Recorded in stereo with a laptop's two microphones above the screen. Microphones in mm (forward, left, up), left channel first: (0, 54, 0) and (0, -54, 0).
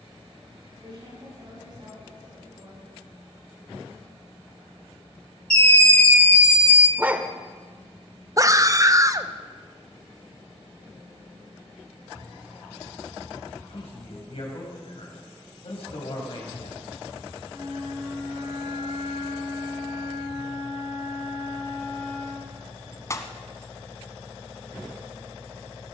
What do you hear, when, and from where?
0.8 s a woman speaking: 45° right (ahead or behind), 7.5 m
5.5 s a scream: 75° right (ahead or behind), 2.0 m
7.0 s a dog barking: 15° right (ahead or behind), 1.0 m
8.4 s a scream: 30° right (ahead or behind), 0.6 m
13.7 s a man speaking: 65° left (ahead or behind), 5 m
17.5 s a flute: 55° right (ahead or behind), 6 m
23.1 s a pop: 30° left (ahead or behind), 1.2 m